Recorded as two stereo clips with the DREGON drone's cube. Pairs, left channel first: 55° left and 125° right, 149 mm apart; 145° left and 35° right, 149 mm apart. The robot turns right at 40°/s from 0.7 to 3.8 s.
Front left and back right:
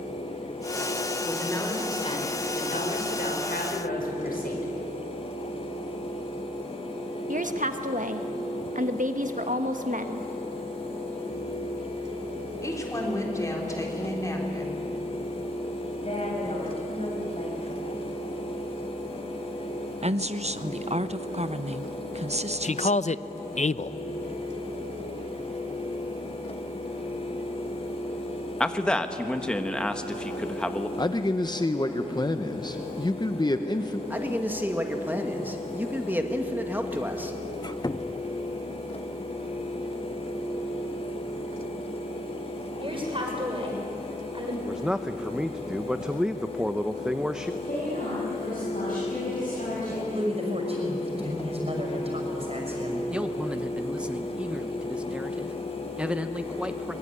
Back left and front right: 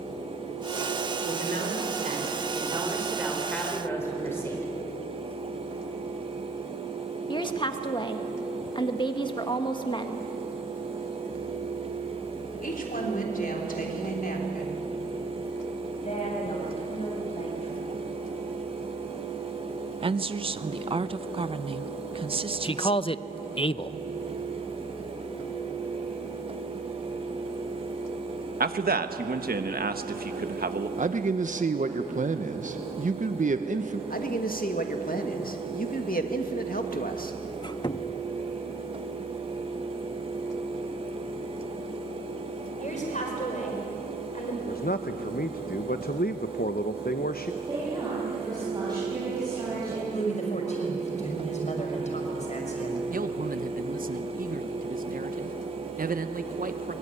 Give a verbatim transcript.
was known intent and others about Charlie Rose were safe. Years passed away, and the babies were almost men. Each one went down taking a napkin. There they are, Answers on the Art of Governing, Consistency. She calls it able. After that, he went in and asked if he could have a look. I begin to see what your plan is. You can be of infinite... I begin to see what your plan is. You can be of infinite help to us. Years passed away. And there was nothing for me to do but to leave the poor little thing where she... Louis the fourteenth, to whom his mother had taught this axiom. The old woman had been listening eagerly to this narrative, evidently quite proud.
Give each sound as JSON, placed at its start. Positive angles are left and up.
{"t": 1.2, "sound": "a woman speaking", "azimuth_deg": -30, "distance_m": 5.0}
{"t": 7.3, "sound": "a woman speaking", "azimuth_deg": -155, "distance_m": 1.4}
{"t": 12.6, "sound": "a woman speaking", "azimuth_deg": 125, "distance_m": 4.0}
{"t": 16.0, "sound": "a woman speaking", "azimuth_deg": 100, "distance_m": 7.0}
{"t": 20.0, "sound": "a woman speaking", "azimuth_deg": -85, "distance_m": 0.6}
{"t": 22.6, "sound": "a man speaking", "azimuth_deg": 95, "distance_m": 0.6}
{"t": 28.6, "sound": "a man speaking", "azimuth_deg": -30, "distance_m": 1.3}
{"t": 31.0, "sound": "a man speaking", "azimuth_deg": -5, "distance_m": 1.0}
{"t": 34.1, "sound": "a man speaking", "azimuth_deg": 160, "distance_m": 2.0}
{"t": 37.6, "sound": "a squeak", "azimuth_deg": 100, "distance_m": 0.7}
{"t": 42.8, "sound": "a woman speaking", "azimuth_deg": 180, "distance_m": 6.0}
{"t": 44.7, "sound": "a man speaking", "azimuth_deg": 150, "distance_m": 0.7}
{"t": 47.6, "sound": "a woman speaking", "azimuth_deg": 30, "distance_m": 7.0}
{"t": 50.1, "sound": "a woman speaking", "azimuth_deg": -175, "distance_m": 6.0}
{"t": 53.1, "sound": "a man speaking", "azimuth_deg": -45, "distance_m": 1.1}